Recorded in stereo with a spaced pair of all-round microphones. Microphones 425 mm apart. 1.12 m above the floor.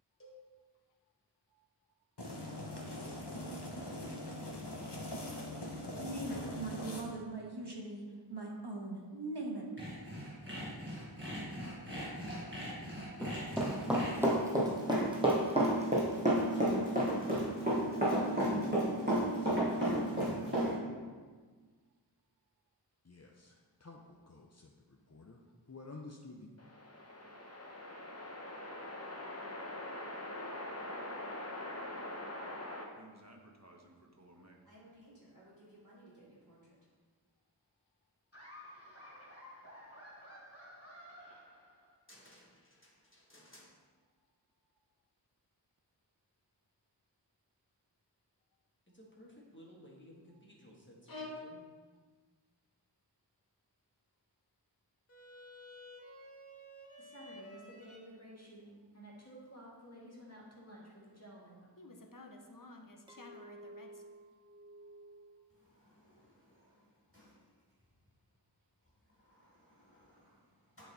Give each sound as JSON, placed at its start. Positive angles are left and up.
{"t": 0.2, "sound": "a cowbell", "side_deg": 30, "distance_m": 1.3}
{"t": 2.2, "sound": "boiling", "side_deg": 70, "distance_m": 1.0}
{"t": 6.0, "sound": "a woman speaking", "side_deg": -65, "distance_m": 1.3}
{"t": 9.8, "sound": "sawing", "side_deg": -25, "distance_m": 3.5}
{"t": 13.2, "sound": "running footsteps", "side_deg": 5, "distance_m": 1.4}
{"t": 23.1, "sound": "a man speaking", "side_deg": 40, "distance_m": 0.5}
{"t": 26.6, "sound": "a whoosh", "side_deg": 35, "distance_m": 0.7}
{"t": 33.0, "sound": "a man speaking", "side_deg": -40, "distance_m": 1.0}
{"t": 34.6, "sound": "a woman speaking", "side_deg": -45, "distance_m": 3.0}
{"t": 38.3, "sound": "laughter", "side_deg": 30, "distance_m": 2.5}
{"t": 42.1, "sound": "a cupboard door", "side_deg": 30, "distance_m": 1.0}
{"t": 48.9, "sound": "a man speaking", "side_deg": 25, "distance_m": 1.4}
{"t": 51.1, "sound": "a violin", "side_deg": 55, "distance_m": 0.8}
{"t": 55.1, "sound": "a violin", "side_deg": 35, "distance_m": 0.9}
{"t": 57.0, "sound": "a woman speaking", "side_deg": 35, "distance_m": 1.7}
{"t": 61.8, "sound": "a woman speaking", "side_deg": 50, "distance_m": 0.7}
{"t": 63.1, "sound": "a clink", "side_deg": -10, "distance_m": 0.8}
{"t": 65.5, "sound": "a sliding door", "side_deg": 30, "distance_m": 2.5}